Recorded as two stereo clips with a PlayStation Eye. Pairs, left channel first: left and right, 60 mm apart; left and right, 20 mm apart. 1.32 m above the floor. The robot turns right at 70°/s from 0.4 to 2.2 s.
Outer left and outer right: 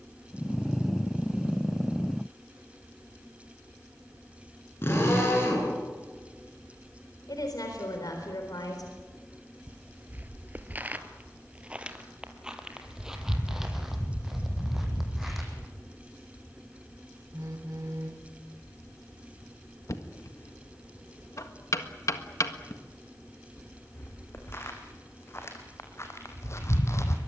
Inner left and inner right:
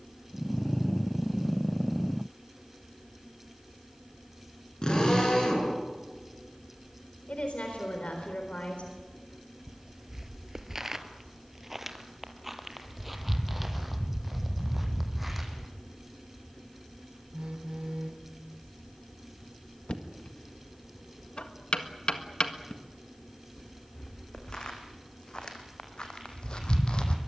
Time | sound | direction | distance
4.8 | a drill | 35° left (ahead or behind) | 9 m
7.3 | a woman speaking | 85° left | 4 m
9.7 | footsteps | 30° right (ahead or behind) | 1.5 m
17.3 | a phone buzzing | 60° right (ahead or behind) | 1.9 m
19.9 | knocking | 55° left (ahead or behind) | 1.6 m
23.6 | footsteps | 40° left (ahead or behind) | 4.5 m